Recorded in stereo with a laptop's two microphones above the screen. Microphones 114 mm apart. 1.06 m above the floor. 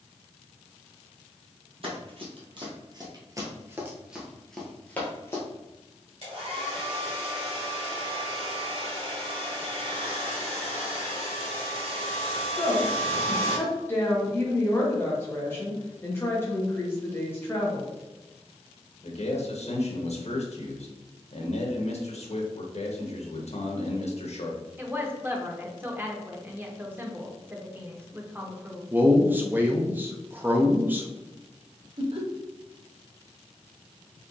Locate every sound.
1.8 s running footsteps: 55° right (ahead or behind), 1.7 m; by 5.4 s 25° left (ahead or behind), 1.4 m
6.2 s a hair dryer: 60° right (ahead or behind), 1.7 m
12.6 s a woman speaking: 20° left (ahead or behind), 1.3 m
19.0 s a man speaking: 70° left (ahead or behind), 1.2 m
24.8 s a woman speaking: 20° right (ahead or behind), 1.2 m
28.9 s a man speaking: 15° right (ahead or behind), 0.7 m
32.0 s laughter: 50° right (ahead or behind), 0.9 m